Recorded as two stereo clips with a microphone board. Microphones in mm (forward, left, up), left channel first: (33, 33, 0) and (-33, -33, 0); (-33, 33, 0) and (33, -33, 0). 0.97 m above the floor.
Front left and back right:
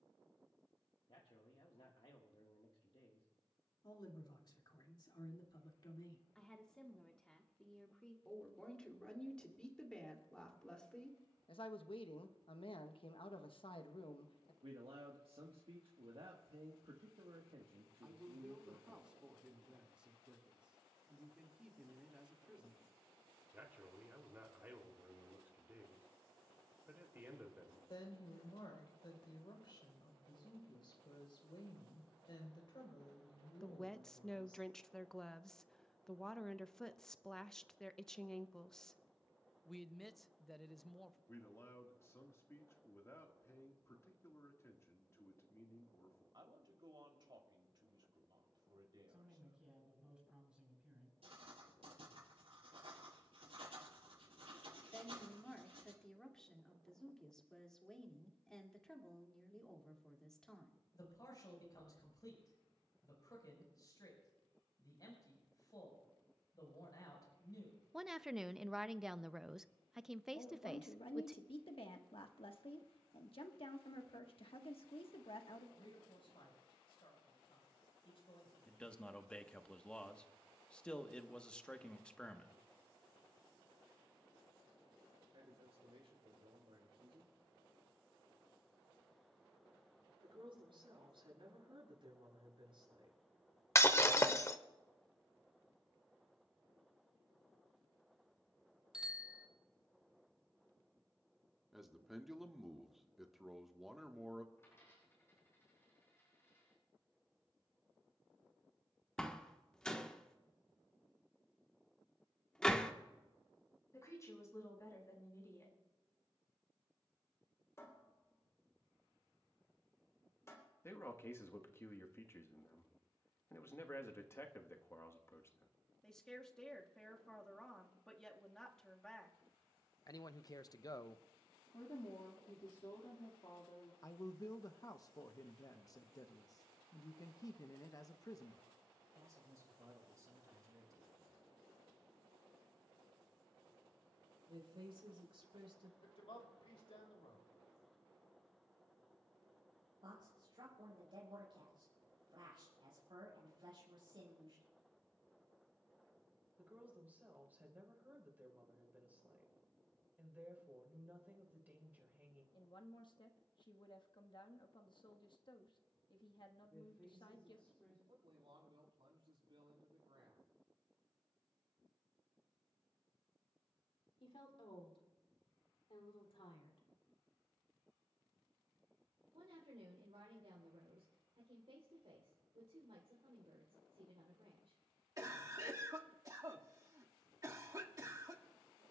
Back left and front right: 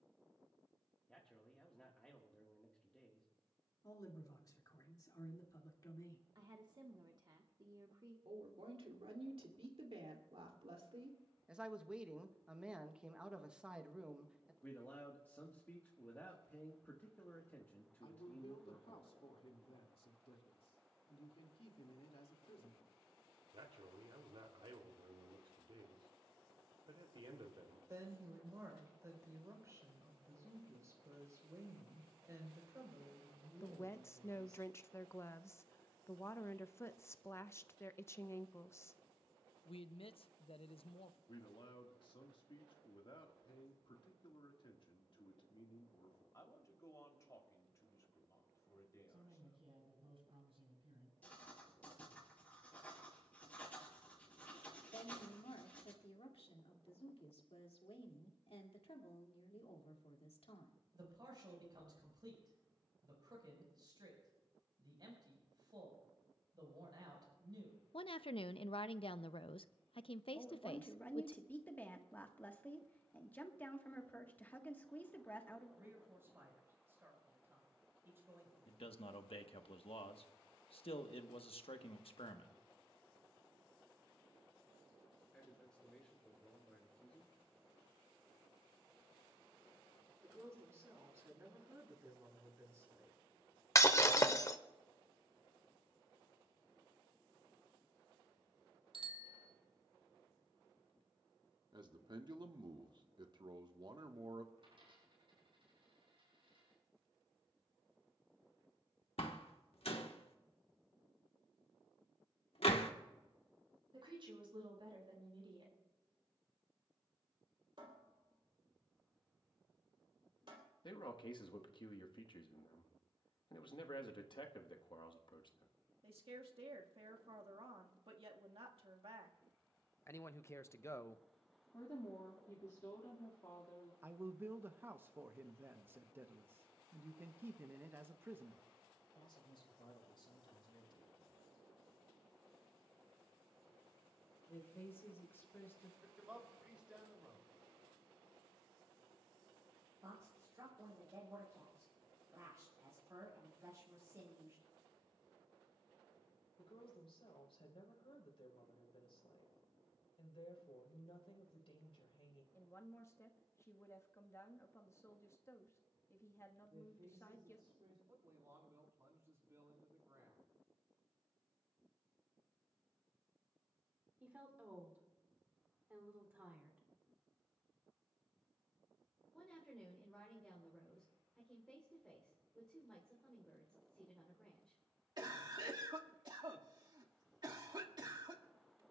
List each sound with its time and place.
1.1 s a man speaking: 55° left, 1.4 m
3.8 s a man speaking: 85° left, 2.5 m
6.3 s a woman speaking: 35° right, 1.1 m
8.2 s a woman speaking: 35° right, 2.5 m
11.5 s a man speaking: 35° left, 0.9 m
14.6 s a man speaking: 155° right, 1.4 m
18.0 s a man speaking: 145° left, 2.0 m
23.5 s a man speaking: 70° right, 2.5 m
27.9 s a woman speaking: 10° left, 4 m
33.6 s a woman speaking: 120° left, 0.5 m
39.6 s a man speaking: 130° left, 0.5 m
41.3 s a man speaking: 105° left, 1.7 m
46.3 s a man speaking: 175° right, 2.5 m
49.1 s a man speaking: 55° right, 7.5 m
51.2 s writing: 150° right, 5 m
54.9 s a woman speaking: 125° left, 2.5 m
60.9 s a man speaking: 5° right, 5 m
67.9 s a woman speaking: 140° left, 0.5 m
70.3 s a woman speaking: 65° left, 1.4 m
75.8 s a man speaking: 20° left, 5 m
78.7 s a man speaking: 125° left, 1.1 m
85.3 s a man speaking: 145° right, 3.5 m
90.2 s a woman speaking: 105° right, 8 m
93.8 s breaking glass: 90° left, 0.8 m
98.9 s a bicycle bell: 55° right, 2 m
101.7 s a man speaking: 50° right, 1.1 m
104.6 s a dropped coin: 20° right, 8 m
109.2 s a door slam: 125° left, 1.3 m
113.9 s a woman speaking: 15° right, 7.5 m
117.8 s a cupboard door: 15° right, 3.5 m
120.8 s a man speaking: 105° left, 1.2 m
126.0 s a woman speaking: 40° right, 1.6 m
130.1 s a man speaking: 80° left, 0.5 m
131.7 s a woman speaking: 80° left, 1.9 m
134.0 s a man speaking: 15° left, 0.8 m
139.2 s a man speaking: 170° left, 5.5 m
144.5 s a woman speaking: 160° right, 4 m
146.0 s a man speaking: 30° left, 3 m
150.0 s a woman speaking: 105° right, 5 m
156.6 s a woman speaking: 150° left, 4 m
162.5 s a woman speaking: 75° left, 1.3 m
166.7 s a woman speaking: 30° right, 2.5 m
168.1 s a man speaking: 105° right, 8.5 m
174.2 s a woman speaking: 25° left, 3 m
179.3 s a woman speaking: 145° right, 3.5 m
185.2 s a cough: 85° right, 1.8 m